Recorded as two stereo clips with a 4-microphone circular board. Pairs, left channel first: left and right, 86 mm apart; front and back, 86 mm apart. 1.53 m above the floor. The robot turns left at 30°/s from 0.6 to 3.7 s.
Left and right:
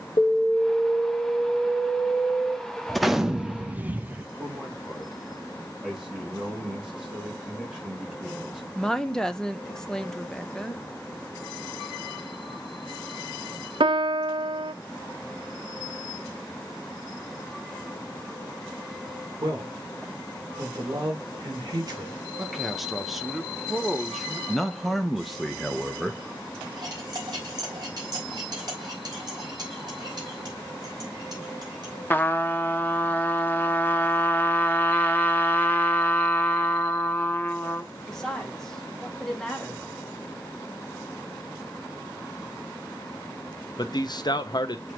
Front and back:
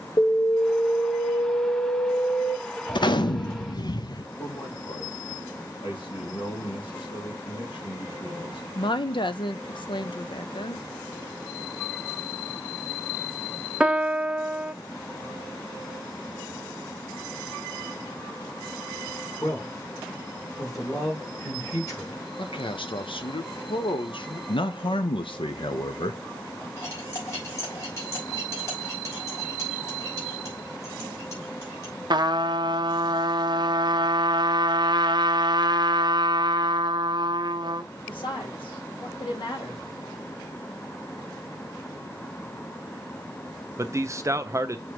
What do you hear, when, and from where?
0.2 s an alarm: 65° left, 1.0 m; by 2.6 s 5° left, 1.0 m
2.9 s a gunshot: straight ahead, 0.5 m; by 4.3 s 20° right, 0.5 m
4.4 s a man speaking: 10° right, 2.5 m
8.8 s a woman speaking: 5° left, 0.7 m
13.8 s a piano: 100° right, 0.5 m
19.4 s a man speaking: 45° right, 2.5 m
22.4 s a man speaking: 5° right, 0.8 m
24.5 s a man speaking: straight ahead, 0.7 m
26.8 s cutlery clinking: 50° right, 5 m
32.1 s a trumpet: 155° left, 0.7 m
38.1 s a woman speaking: 5° left, 2 m
43.8 s a man speaking: 125° left, 0.6 m